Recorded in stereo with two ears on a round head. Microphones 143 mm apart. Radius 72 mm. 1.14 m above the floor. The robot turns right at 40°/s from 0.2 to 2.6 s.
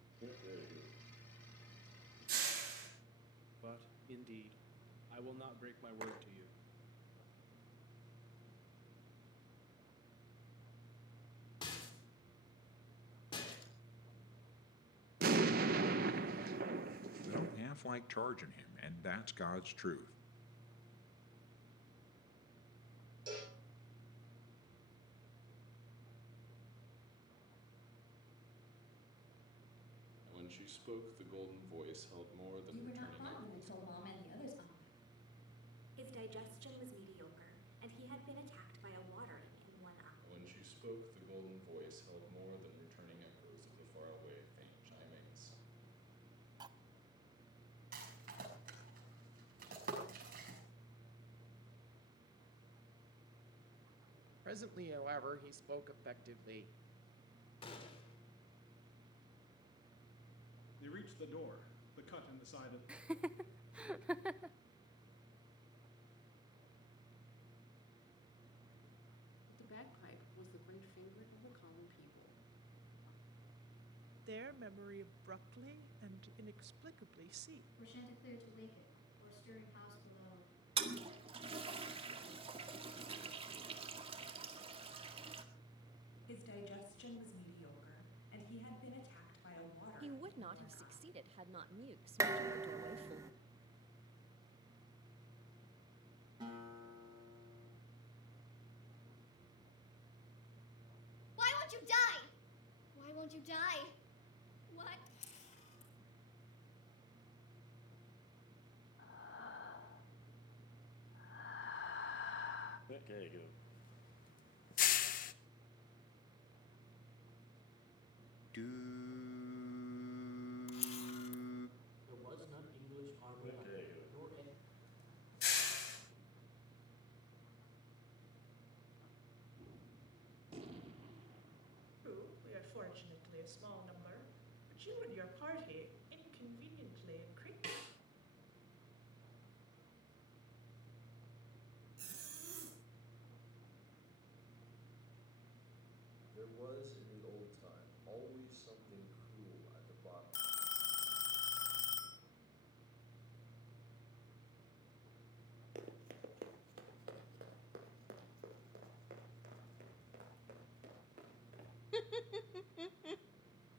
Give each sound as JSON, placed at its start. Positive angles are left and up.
{"t": 0.2, "sound": "a rattle", "side_deg": -40, "distance_m": 6.0}
{"t": 3.6, "sound": "a man speaking", "side_deg": -45, "distance_m": 1.5}
{"t": 6.0, "sound": "a clap", "side_deg": -35, "distance_m": 6.0}
{"t": 11.6, "sound": "a rattle", "side_deg": 30, "distance_m": 3.0}
{"t": 15.2, "sound": "an explosion", "side_deg": -60, "distance_m": 1.1}
{"t": 17.3, "sound": "a man speaking", "side_deg": 60, "distance_m": 1.0}
{"t": 23.3, "sound": "a cowbell", "side_deg": -30, "distance_m": 10.0}
{"t": 30.3, "sound": "a man speaking", "side_deg": -40, "distance_m": 3.5}
{"t": 32.7, "sound": "a woman speaking", "side_deg": 60, "distance_m": 7.0}
{"t": 36.0, "sound": "a woman speaking", "side_deg": -85, "distance_m": 5.0}
{"t": 40.2, "sound": "a man speaking", "side_deg": -55, "distance_m": 6.0}
{"t": 46.6, "sound": "cutlery clinking", "side_deg": -25, "distance_m": 0.7}
{"t": 47.9, "sound": "a rattle", "side_deg": -60, "distance_m": 6.0}
{"t": 54.5, "sound": "a woman speaking", "side_deg": -60, "distance_m": 1.1}
{"t": 57.6, "sound": "a gunshot", "side_deg": 35, "distance_m": 3.0}
{"t": 60.8, "sound": "a man speaking", "side_deg": 80, "distance_m": 2.0}
{"t": 62.9, "sound": "laughter", "side_deg": -5, "distance_m": 0.7}
{"t": 69.5, "sound": "a woman speaking", "side_deg": 80, "distance_m": 2.5}
{"t": 74.3, "sound": "a woman speaking", "side_deg": -65, "distance_m": 0.8}
{"t": 77.8, "sound": "a woman speaking", "side_deg": 65, "distance_m": 9.5}
{"t": 80.8, "sound": "a toilet flushing", "side_deg": -35, "distance_m": 1.9}
{"t": 86.3, "sound": "a woman speaking", "side_deg": 85, "distance_m": 6.5}
{"t": 90.0, "sound": "a woman speaking", "side_deg": -40, "distance_m": 0.8}
{"t": 92.2, "sound": "dishes clattering", "side_deg": -15, "distance_m": 1.2}
{"t": 96.4, "sound": "a guitar", "side_deg": -25, "distance_m": 7.5}
{"t": 101.4, "sound": "a shout", "side_deg": 40, "distance_m": 1.9}
{"t": 105.1, "sound": "a camera shutter", "side_deg": 45, "distance_m": 4.5}
{"t": 109.0, "sound": "breathing", "side_deg": 75, "distance_m": 1.6}
{"t": 112.9, "sound": "a rattle", "side_deg": 55, "distance_m": 1.0}
{"t": 118.5, "sound": "singing", "side_deg": 80, "distance_m": 1.4}
{"t": 120.7, "sound": "a camera shutter", "side_deg": 35, "distance_m": 1.5}
{"t": 122.1, "sound": "a man speaking", "side_deg": -30, "distance_m": 10.0}
{"t": 123.4, "sound": "a rattle", "side_deg": 65, "distance_m": 5.5}
{"t": 129.6, "sound": "a gunshot", "side_deg": -35, "distance_m": 1.2}
{"t": 132.0, "sound": "a woman speaking", "side_deg": -90, "distance_m": 4.0}
{"t": 137.6, "sound": "a snare drum", "side_deg": -40, "distance_m": 8.5}
{"t": 142.0, "sound": "a zipper", "side_deg": -70, "distance_m": 5.0}
{"t": 146.3, "sound": "a man speaking", "side_deg": -20, "distance_m": 6.0}
{"t": 150.3, "sound": "a phone ringing", "side_deg": 20, "distance_m": 0.8}
{"t": 155.8, "sound": "running footsteps", "side_deg": -50, "distance_m": 1.8}
{"t": 161.9, "sound": "laughter", "side_deg": 5, "distance_m": 0.6}